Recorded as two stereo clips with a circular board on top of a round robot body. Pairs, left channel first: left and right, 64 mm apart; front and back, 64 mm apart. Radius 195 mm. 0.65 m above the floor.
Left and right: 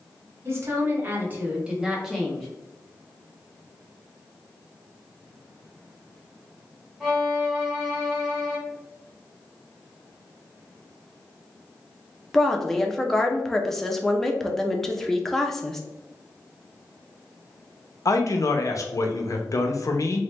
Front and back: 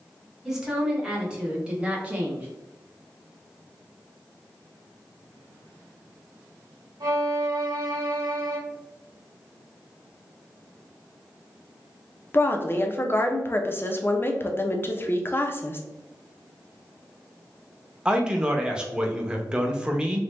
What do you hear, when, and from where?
0.5 s a woman speaking: 100° right, 1.4 m; by 2.5 s 165° left, 1.2 m
7.0 s a violin: 170° right, 1.3 m
12.3 s a woman speaking: 10° left, 0.7 m
18.1 s a man speaking: 105° left, 0.8 m